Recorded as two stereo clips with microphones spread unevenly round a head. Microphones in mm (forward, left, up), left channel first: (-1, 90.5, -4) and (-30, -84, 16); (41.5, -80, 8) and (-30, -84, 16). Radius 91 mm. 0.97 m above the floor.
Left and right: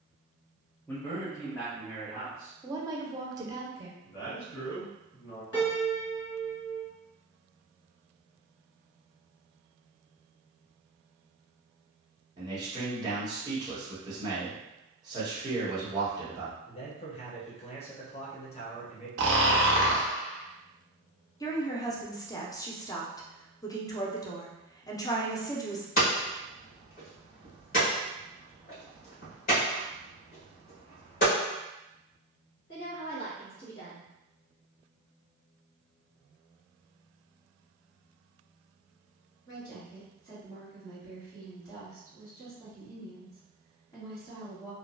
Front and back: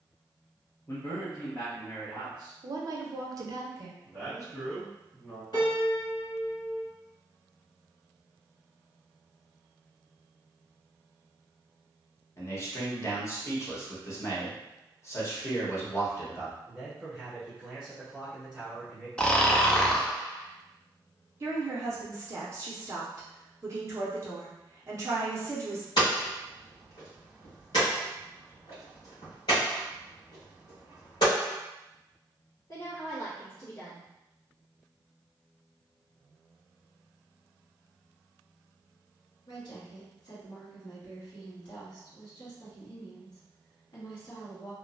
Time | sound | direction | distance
0.9 | a man speaking | 15° left | 0.7 m
2.6 | a woman speaking | 170° right | 0.6 m
4.0 | a man speaking | 60° left | 1.3 m
5.5 | a piano | 50° left | 1.6 m
12.4 | a man speaking | 30° right | 1.2 m
16.7 | a man speaking | 95° left | 0.8 m
19.2 | snoring | 75° right | 0.6 m
21.4 | a woman speaking | 135° left | 0.5 m
26.0 | hammering | 35° left | 1.6 m
32.7 | a woman speaking | 45° left | 1.5 m
39.5 | a woman speaking | 15° left | 1.6 m